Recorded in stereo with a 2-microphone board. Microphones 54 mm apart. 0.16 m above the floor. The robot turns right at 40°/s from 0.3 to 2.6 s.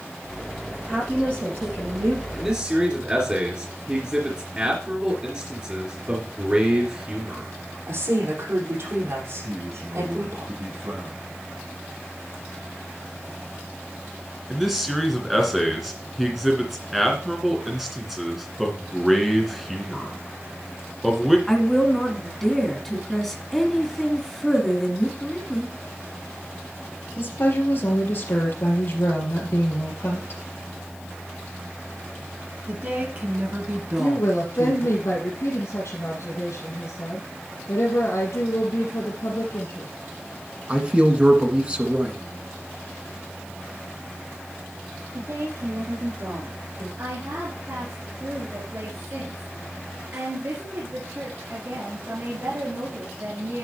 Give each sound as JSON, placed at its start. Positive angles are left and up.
{"t": 0.9, "sound": "a woman speaking", "azimuth_deg": -165, "distance_m": 5.5}
{"t": 2.4, "sound": "a man speaking", "side_deg": -25, "distance_m": 2.5}
{"t": 7.9, "sound": "a woman speaking", "side_deg": -70, "distance_m": 5.5}
{"t": 9.4, "sound": "a man speaking", "side_deg": -65, "distance_m": 5.5}
{"t": 14.5, "sound": "a man speaking", "side_deg": -5, "distance_m": 2.5}
{"t": 21.5, "sound": "a woman speaking", "side_deg": 5, "distance_m": 1.7}
{"t": 27.2, "sound": "a woman speaking", "side_deg": 50, "distance_m": 3.5}
{"t": 32.7, "sound": "a woman speaking", "side_deg": -40, "distance_m": 1.8}
{"t": 34.0, "sound": "a woman speaking", "side_deg": 75, "distance_m": 4.0}
{"t": 40.7, "sound": "a man speaking", "side_deg": -25, "distance_m": 1.7}
{"t": 45.1, "sound": "a woman speaking", "side_deg": -70, "distance_m": 4.5}
{"t": 47.0, "sound": "a woman speaking", "side_deg": -55, "distance_m": 3.5}